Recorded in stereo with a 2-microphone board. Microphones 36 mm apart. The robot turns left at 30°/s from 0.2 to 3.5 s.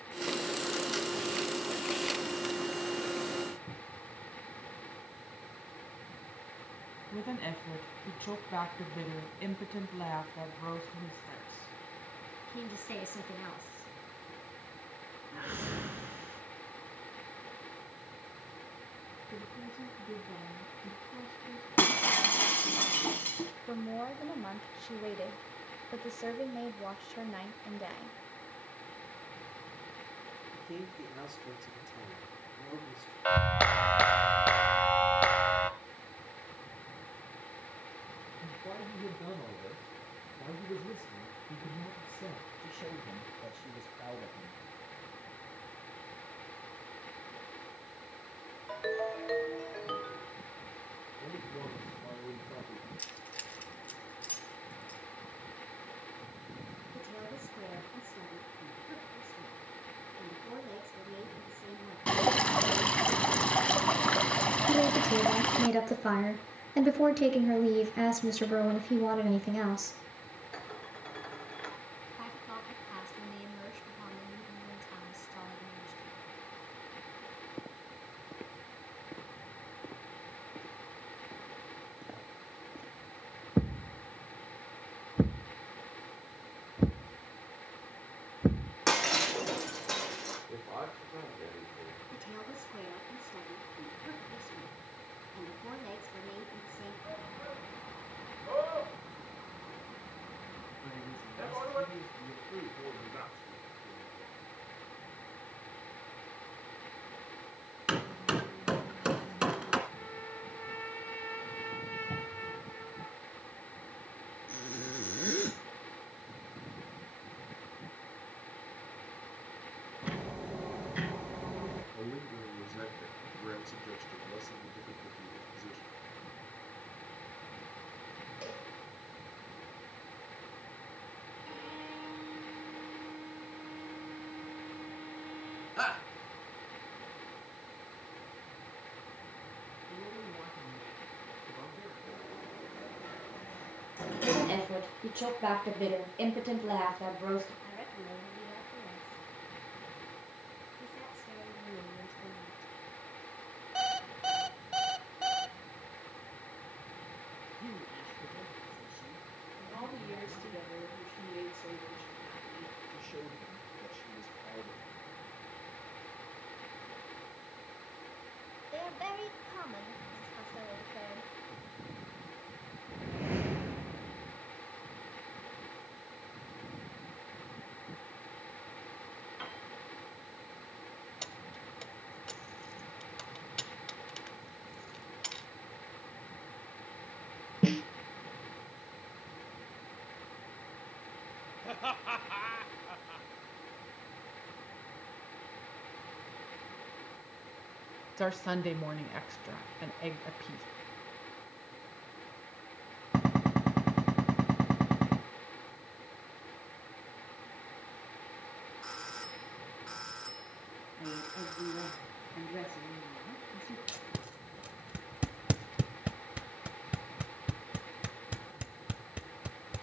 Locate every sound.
3.7 s a cupboard door: 65° left (ahead or behind), 2 m
7.1 s a woman speaking: 55° left (ahead or behind), 2.5 m
12.5 s a woman speaking: 65° left (ahead or behind), 2.5 m
15.3 s a whoosh: 75° right (ahead or behind), 1.9 m
19.3 s a woman speaking: 35° right (ahead or behind), 3.5 m
21.8 s breaking glass: 70° left (ahead or behind), 1.8 m
23.7 s a woman speaking: 5° left (ahead or behind), 1.6 m
30.5 s a man speaking: 20° right (ahead or behind), 7 m
33.2 s a clap: 45° left (ahead or behind), 0.9 m
38.4 s a man speaking: 50° left (ahead or behind), 4.5 m
42.6 s a man speaking: 30° right (ahead or behind), 1.6 m
48.7 s a ringtone: 5° left (ahead or behind), 0.9 m
51.2 s a man speaking: 75° left (ahead or behind), 5 m
53.0 s keys jangling: 50° left (ahead or behind), 1.6 m
56.9 s a woman speaking: 75° right (ahead or behind), 3.5 m
62.1 s dripping: 35° left (ahead or behind), 0.5 m
64.7 s a woman speaking: 5° right (ahead or behind), 5 m
70.5 s dishes clattering: 25° left (ahead or behind), 3.5 m
72.2 s a woman speaking: 5° right (ahead or behind), 2.5 m
77.6 s footsteps: 40° left (ahead or behind), 0.5 m; by 83.5 s 50° right (ahead or behind), 7 m
83.6 s a thud: 5° right (ahead or behind), 0.6 m
88.9 s breaking glass: 10° left (ahead or behind), 4.5 m
90.5 s a man speaking: 60° right (ahead or behind), 9.5 m
92.1 s a woman speaking: 35° right (ahead or behind), 4.5 m
97.0 s a shout: 70° right (ahead or behind), 4 m
100.8 s a man speaking: 40° left (ahead or behind), 3.5 m
102.5 s a man speaking: 75° right (ahead or behind), 5 m
107.9 s hammering: 25° right (ahead or behind), 2 m
109.9 s a trumpet: 80° left, 1.9 m
112.1 s a cupboard door: 60° left (ahead or behind), 1.0 m
114.5 s a zipper: 65° left (ahead or behind), 1.3 m
120.0 s ticking: 50° right (ahead or behind), 4 m
121.9 s a man speaking: 5° right (ahead or behind), 3.5 m
128.4 s a cowbell: 35° right (ahead or behind), 5 m
131.4 s a violin: 45° right (ahead or behind), 6.5 m
135.8 s a shout: 10° left (ahead or behind), 2.5 m
139.9 s a man speaking: 65° right (ahead or behind), 3 m
142.0 s a sliding door: 65° left (ahead or behind), 6 m
144.2 s a woman speaking: 80° right, 8 m
147.6 s a woman speaking: 20° right (ahead or behind), 6.5 m
153.8 s an alarm clock: 20° right (ahead or behind), 0.6 m
157.6 s a man speaking: 45° right (ahead or behind), 4.5 m
159.6 s a woman speaking: 75° right (ahead or behind), 7.5 m
162.9 s a man speaking: 15° left (ahead or behind), 8 m
168.7 s a woman speaking: 30° right (ahead or behind), 1.3 m
172.9 s a whoosh: 60° right (ahead or behind), 1.8 m
179.4 s a piano: 15° right (ahead or behind), 3.5 m
181.2 s keys jangling: 20° left (ahead or behind), 1.0 m
187.6 s a snare drum: 20° left (ahead or behind), 1.2 m
191.6 s laughter: 15° left (ahead or behind), 1.2 m
198.2 s a woman speaking: centre (ahead or behind), 1.1 m
203.1 s a gunshot: 25° right (ahead or behind), 0.8 m
208.8 s a doorbell: 20° left (ahead or behind), 3 m
211.0 s a woman speaking: 80° left, 6 m
213.9 s tape being pulled: 40° right (ahead or behind), 0.9 m